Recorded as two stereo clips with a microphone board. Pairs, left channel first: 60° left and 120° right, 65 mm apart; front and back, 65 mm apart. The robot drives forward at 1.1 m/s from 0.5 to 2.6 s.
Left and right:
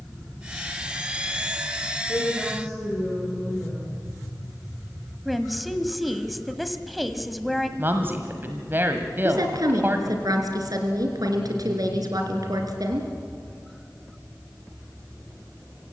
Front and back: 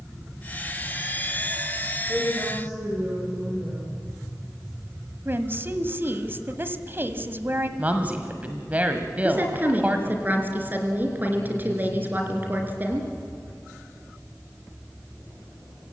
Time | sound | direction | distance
2.1 | a woman speaking | 120° left | 8 m
5.2 | a woman speaking | 150° left | 1.3 m
7.8 | a woman speaking | 135° right | 1.3 m
9.2 | a woman speaking | 120° right | 3.5 m